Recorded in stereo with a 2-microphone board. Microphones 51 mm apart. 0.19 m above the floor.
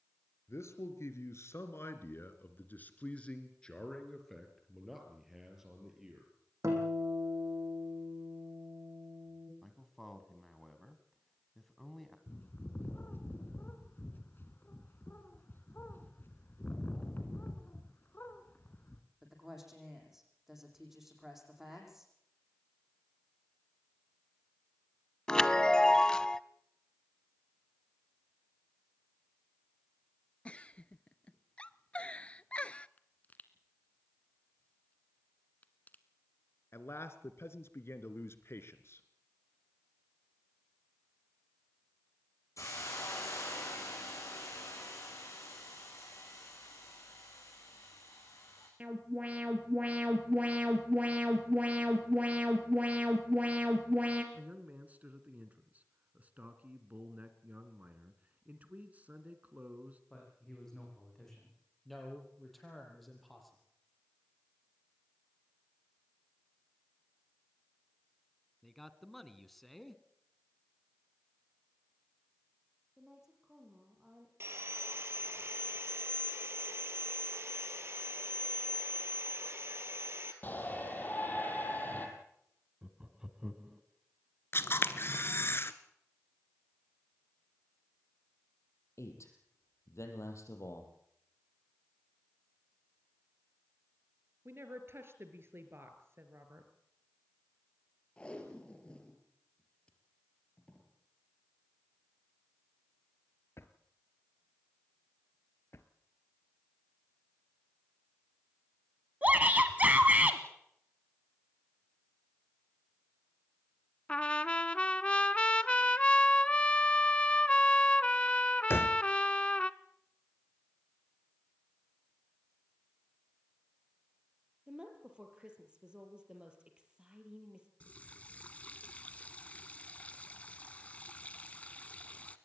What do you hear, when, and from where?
0.5 s a man speaking: 65° left (ahead or behind), 3.5 m; by 6.3 s 10° right (ahead or behind), 5.5 m
6.6 s a guitar: 85° right, 6 m
9.6 s a man speaking: 5° left (ahead or behind), 1.6 m
12.3 s a bird: 45° left (ahead or behind), 2.5 m
19.2 s a woman speaking: 10° right (ahead or behind), 7.5 m
25.3 s a chime: 15° left (ahead or behind), 0.6 m
30.4 s a giggle: 25° left (ahead or behind), 0.5 m
33.0 s a pop: 35° left (ahead or behind), 1.5 m
36.7 s a man speaking: 60° left (ahead or behind), 2 m
42.6 s a hiss: 85° left, 6.5 m
48.8 s an alarm: 30° right (ahead or behind), 2.5 m
54.3 s a man speaking: 30° right (ahead or behind), 2.5 m
60.1 s a man speaking: 10° left (ahead or behind), 9.5 m
61.9 s a man speaking: centre (ahead or behind), 7 m
68.6 s a man speaking: 5° left (ahead or behind), 1.5 m
73.0 s a woman speaking: 10° right (ahead or behind), 8 m
74.4 s sawing: 55° right (ahead or behind), 2.5 m
80.4 s a shout: 40° left (ahead or behind), 6 m
82.8 s laughter: 10° right (ahead or behind), 1.3 m
84.5 s a camera shutter: 55° left (ahead or behind), 1.2 m
89.0 s a man speaking: 70° left (ahead or behind), 5 m
94.5 s a woman speaking: 55° right (ahead or behind), 3.5 m
98.2 s tape being pulled: 20° left (ahead or behind), 4 m
103.6 s a drawer: 55° left (ahead or behind), 1.6 m
109.2 s a shout: 30° right (ahead or behind), 1.2 m
114.1 s a trumpet: 25° left (ahead or behind), 0.5 m
118.7 s a thud: 50° left (ahead or behind), 1.3 m
124.7 s a woman speaking: 20° right (ahead or behind), 4.5 m
127.8 s a running tap: 30° left (ahead or behind), 1.2 m